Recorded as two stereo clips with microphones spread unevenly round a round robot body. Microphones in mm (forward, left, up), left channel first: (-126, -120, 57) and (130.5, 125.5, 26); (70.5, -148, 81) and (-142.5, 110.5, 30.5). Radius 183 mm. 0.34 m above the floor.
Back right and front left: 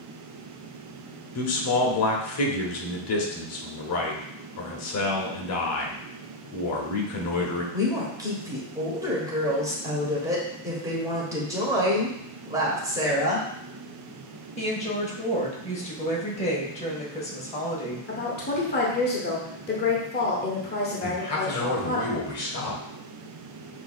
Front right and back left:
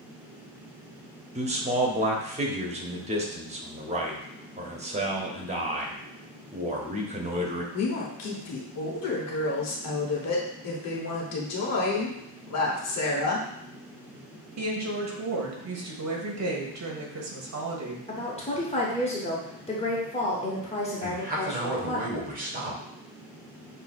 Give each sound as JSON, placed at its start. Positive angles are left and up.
{"t": 1.4, "sound": "a man speaking", "azimuth_deg": -175, "distance_m": 1.2}
{"t": 7.7, "sound": "a woman speaking", "azimuth_deg": -25, "distance_m": 1.3}
{"t": 14.6, "sound": "a woman speaking", "azimuth_deg": 150, "distance_m": 1.5}
{"t": 18.1, "sound": "a woman speaking", "azimuth_deg": -115, "distance_m": 1.0}
{"t": 21.0, "sound": "a man speaking", "azimuth_deg": 180, "distance_m": 1.8}